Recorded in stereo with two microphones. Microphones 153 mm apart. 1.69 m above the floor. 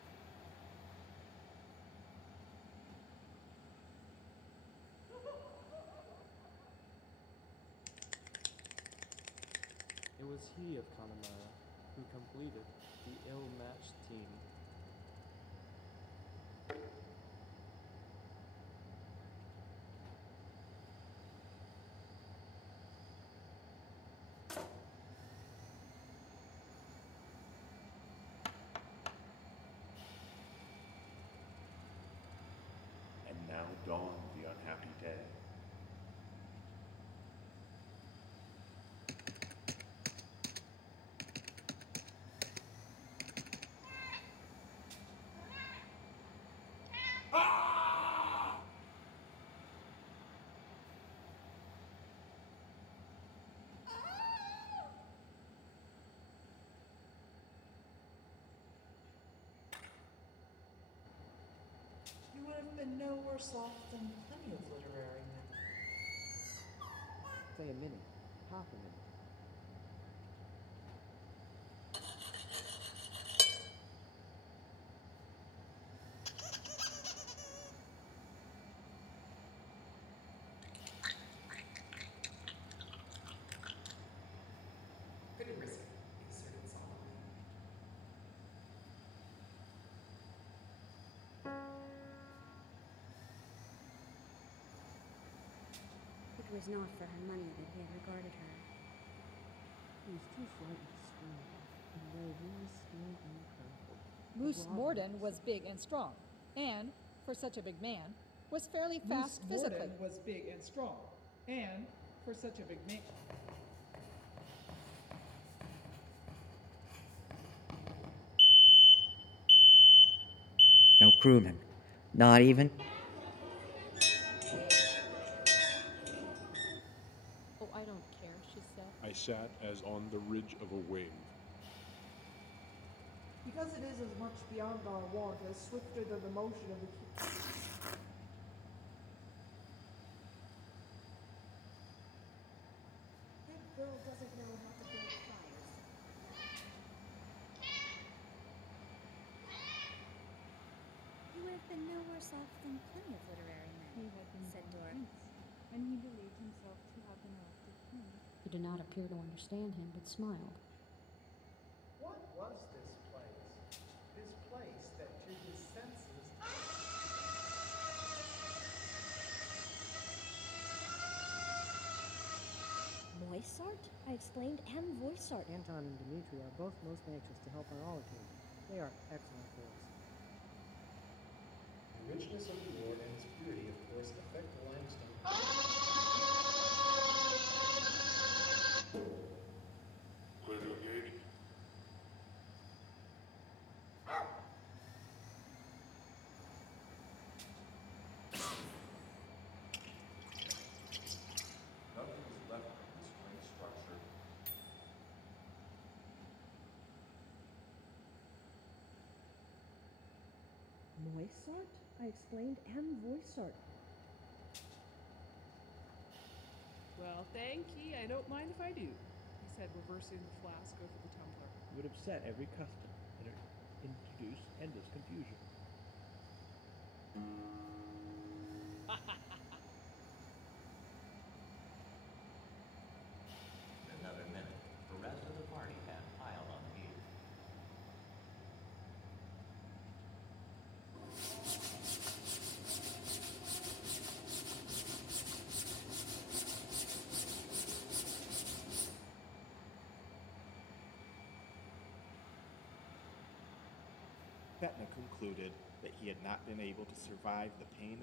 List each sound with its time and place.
5.1 s laughter: 20° left (ahead or behind), 5.5 m
7.9 s a finger snap: 60° left (ahead or behind), 0.6 m
10.2 s a man speaking: 30° left (ahead or behind), 1.2 m
16.7 s a thud: 5° right (ahead or behind), 4.5 m
24.5 s a door slam: 5° left (ahead or behind), 2.5 m
28.4 s knocking: 40° left (ahead or behind), 1.6 m
33.2 s a man speaking: 60° right (ahead or behind), 4.5 m
39.1 s typing on a keyboard: 80° right, 0.7 m
43.8 s a cat meowing: 15° right (ahead or behind), 2 m
47.3 s a scream: 40° left (ahead or behind), 1.5 m
53.9 s a scream: 65° left (ahead or behind), 5 m
59.7 s a camera shutter: 50° right (ahead or behind), 7.5 m
62.3 s a woman speaking: 55° right (ahead or behind), 6.5 m
65.5 s singing: 35° right (ahead or behind), 4.5 m
67.5 s a man speaking: 35° right (ahead or behind), 0.8 m
71.9 s cutlery clinking: 45° right (ahead or behind), 2 m
76.2 s a squeak: 40° left (ahead or behind), 2.5 m
80.6 s chewing: 5° right (ahead or behind), 2 m
85.4 s a woman speaking: 80° left, 8.5 m
91.5 s a piano: 15° left (ahead or behind), 1.9 m
96.4 s a woman speaking: 75° right (ahead or behind), 1.2 m
100.1 s a woman speaking: 20° right (ahead or behind), 1.2 m
104.3 s a woman speaking: 35° right (ahead or behind), 0.6 m
109.0 s a woman speaking: 60° right (ahead or behind), 2 m
113.1 s writing: 5° left (ahead or behind), 8 m
118.4 s a fire alarm: 5° left (ahead or behind), 0.7 m
121.0 s a man speaking: 70° left (ahead or behind), 0.6 m
122.8 s a bell: 45° right (ahead or behind), 1.8 m
127.6 s a woman speaking: 35° left (ahead or behind), 1.0 m
129.0 s a man speaking: 45° left (ahead or behind), 0.7 m
133.4 s a woman speaking: 25° right (ahead or behind), 2.5 m
137.2 s tearing paper: 15° right (ahead or behind), 1.5 m
143.5 s a woman speaking: 75° right (ahead or behind), 3 m
144.8 s a cat meowing: 30° right (ahead or behind), 7 m
151.3 s a woman speaking: 70° right (ahead or behind), 0.6 m
153.9 s a woman speaking: 45° left (ahead or behind), 0.9 m
158.4 s a woman speaking: 35° left (ahead or behind), 1.5 m
162.0 s a woman speaking: 15° right (ahead or behind), 8.5 m
166.4 s a scream: 5° right (ahead or behind), 7.5 m
173.1 s a woman speaking: 45° left (ahead or behind), 0.9 m
175.5 s a man speaking: 15° right (ahead or behind), 0.6 m
181.9 s a man speaking: 65° left (ahead or behind), 6.5 m
185.2 s a scream: 30° right (ahead or behind), 2.5 m
188.9 s tapping: 45° right (ahead or behind), 2.5 m
190.4 s a man speaking: 40° right (ahead or behind), 6 m
194.1 s a dog barking: 5° left (ahead or behind), 4 m
198.3 s an explosion: centre (ahead or behind), 0.5 m
199.7 s a splash: 60° right (ahead or behind), 5 m
201.9 s a man speaking: 30° left (ahead or behind), 9.5 m
204.5 s a microwave: 75° right (ahead or behind), 1.4 m
211.0 s a woman speaking: 70° right (ahead or behind), 0.8 m
217.0 s a woman speaking: 60° left (ahead or behind), 1.2 m
221.7 s a man speaking: 65° right (ahead or behind), 0.8 m
227.1 s a guitar: 70° right (ahead or behind), 2.0 m
228.9 s laughter: 40° right (ahead or behind), 1.3 m
233.8 s a man speaking: 5° left (ahead or behind), 9 m
240.9 s a whoosh: 25° right (ahead or behind), 4 m
254.6 s a man speaking: 50° left (ahead or behind), 1.3 m